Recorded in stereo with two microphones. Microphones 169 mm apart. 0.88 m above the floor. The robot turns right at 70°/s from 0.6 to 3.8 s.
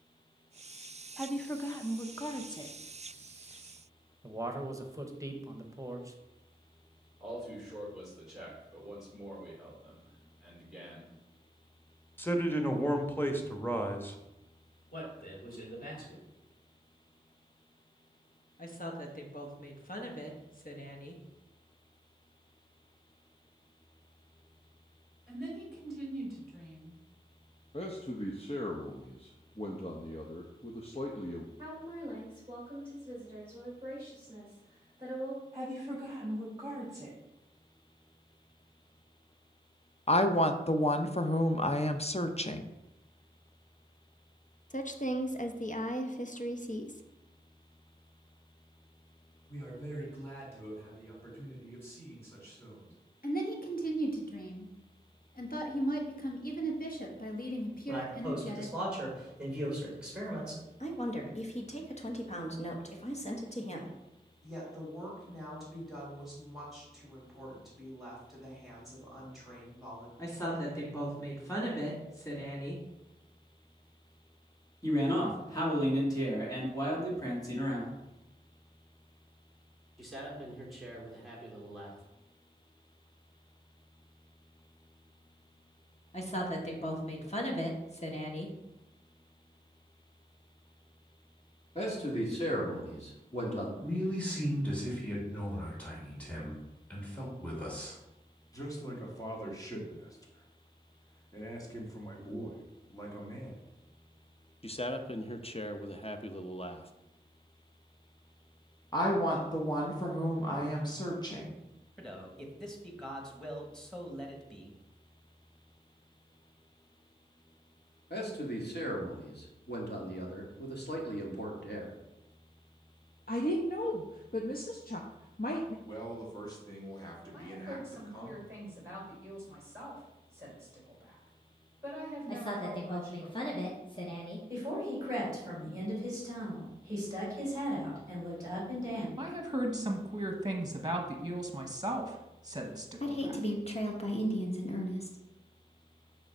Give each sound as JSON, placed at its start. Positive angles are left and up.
{"t": 1.2, "sound": "a woman speaking", "side_deg": 0, "distance_m": 0.6}
{"t": 4.2, "sound": "a man speaking", "side_deg": -20, "distance_m": 0.8}
{"t": 7.2, "sound": "a man speaking", "side_deg": 0, "distance_m": 3.0}
{"t": 12.2, "sound": "a man speaking", "side_deg": 10, "distance_m": 0.9}
{"t": 14.9, "sound": "a man speaking", "side_deg": 60, "distance_m": 2.5}
{"t": 18.6, "sound": "a woman speaking", "side_deg": 55, "distance_m": 1.2}
{"t": 25.3, "sound": "a woman speaking", "side_deg": 0, "distance_m": 4.0}
{"t": 27.7, "sound": "a man speaking", "side_deg": 35, "distance_m": 0.7}
{"t": 31.6, "sound": "a woman speaking", "side_deg": -10, "distance_m": 3.0}
{"t": 35.5, "sound": "a woman speaking", "side_deg": -15, "distance_m": 3.0}
{"t": 40.1, "sound": "a woman speaking", "side_deg": 40, "distance_m": 0.5}
{"t": 44.7, "sound": "a woman speaking", "side_deg": 50, "distance_m": 0.6}
{"t": 49.5, "sound": "a man speaking", "side_deg": 15, "distance_m": 3.5}
{"t": 53.2, "sound": "a woman speaking", "side_deg": 60, "distance_m": 1.3}
{"t": 57.9, "sound": "a man speaking", "side_deg": -5, "distance_m": 4.0}
{"t": 60.8, "sound": "a woman speaking", "side_deg": 40, "distance_m": 1.2}
{"t": 64.4, "sound": "a woman speaking", "side_deg": 0, "distance_m": 3.5}
{"t": 70.2, "sound": "a woman speaking", "side_deg": 15, "distance_m": 2.0}
{"t": 74.8, "sound": "a man speaking", "side_deg": 20, "distance_m": 2.5}
{"t": 80.0, "sound": "a man speaking", "side_deg": 0, "distance_m": 2.5}
{"t": 86.1, "sound": "a woman speaking", "side_deg": 40, "distance_m": 1.2}
{"t": 91.8, "sound": "a man speaking", "side_deg": 40, "distance_m": 1.3}
{"t": 93.8, "sound": "a man speaking", "side_deg": 10, "distance_m": 3.0}
{"t": 98.5, "sound": "a man speaking", "side_deg": 20, "distance_m": 1.6}
{"t": 104.6, "sound": "a man speaking", "side_deg": 35, "distance_m": 0.6}
{"t": 108.9, "sound": "a woman speaking", "side_deg": 25, "distance_m": 1.0}
{"t": 112.0, "sound": "a man speaking", "side_deg": 5, "distance_m": 1.2}
{"t": 118.1, "sound": "a man speaking", "side_deg": 75, "distance_m": 1.5}
{"t": 123.3, "sound": "a woman speaking", "side_deg": 60, "distance_m": 0.6}
{"t": 125.8, "sound": "a man speaking", "side_deg": 25, "distance_m": 1.9}
{"t": 127.3, "sound": "a woman speaking", "side_deg": -15, "distance_m": 4.0}
{"t": 132.3, "sound": "a woman speaking", "side_deg": 30, "distance_m": 0.9}
{"t": 134.5, "sound": "a woman speaking", "side_deg": -20, "distance_m": 3.5}
{"t": 139.2, "sound": "a woman speaking", "side_deg": -25, "distance_m": 0.8}
{"t": 143.0, "sound": "a woman speaking", "side_deg": 40, "distance_m": 1.2}